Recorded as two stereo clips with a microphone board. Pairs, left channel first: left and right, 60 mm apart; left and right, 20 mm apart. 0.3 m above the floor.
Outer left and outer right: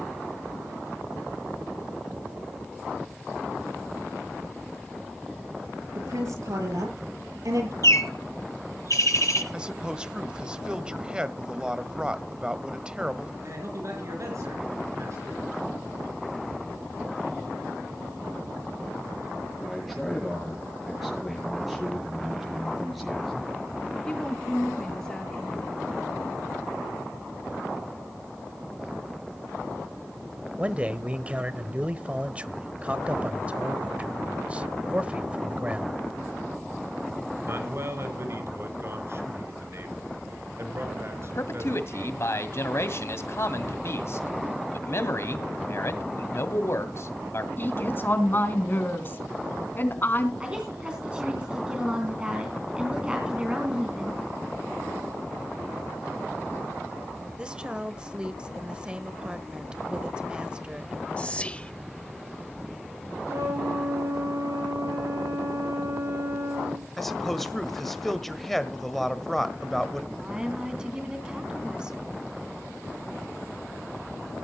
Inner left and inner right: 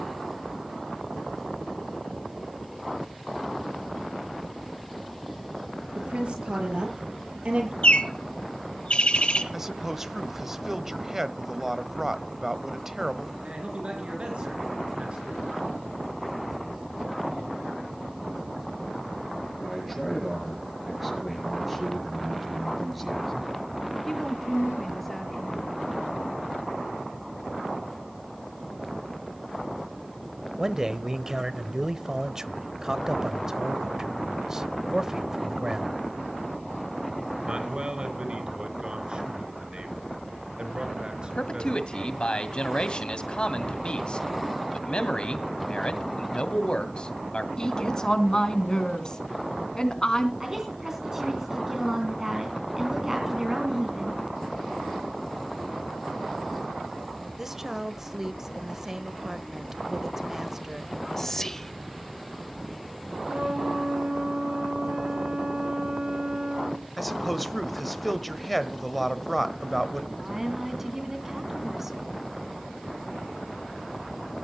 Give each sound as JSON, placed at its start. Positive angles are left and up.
{"t": 6.0, "sound": "a woman speaking", "side_deg": -80, "distance_m": 7.0}
{"t": 7.8, "sound": "a bird", "side_deg": 70, "distance_m": 1.9}
{"t": 9.5, "sound": "a man speaking", "side_deg": -15, "distance_m": 1.2}
{"t": 13.4, "sound": "a man speaking", "side_deg": -60, "distance_m": 4.5}
{"t": 19.6, "sound": "a man speaking", "side_deg": 0, "distance_m": 6.0}
{"t": 24.0, "sound": "a woman speaking", "side_deg": 15, "distance_m": 6.0}
{"t": 30.6, "sound": "a man speaking", "side_deg": -25, "distance_m": 0.9}
{"t": 37.5, "sound": "a man speaking", "side_deg": -50, "distance_m": 4.0}
{"t": 41.2, "sound": "a man speaking", "side_deg": 50, "distance_m": 2.0}
{"t": 47.6, "sound": "a woman speaking", "side_deg": 40, "distance_m": 3.5}
{"t": 50.4, "sound": "a woman speaking", "side_deg": -15, "distance_m": 3.5}
{"t": 57.4, "sound": "a woman speaking", "side_deg": -20, "distance_m": 1.1}
{"t": 61.2, "sound": "whispering", "side_deg": 20, "distance_m": 1.0}
{"t": 63.3, "sound": "a flute", "side_deg": -70, "distance_m": 7.5}
{"t": 67.0, "sound": "a man speaking", "side_deg": 0, "distance_m": 1.3}
{"t": 70.1, "sound": "a woman speaking", "side_deg": -15, "distance_m": 3.0}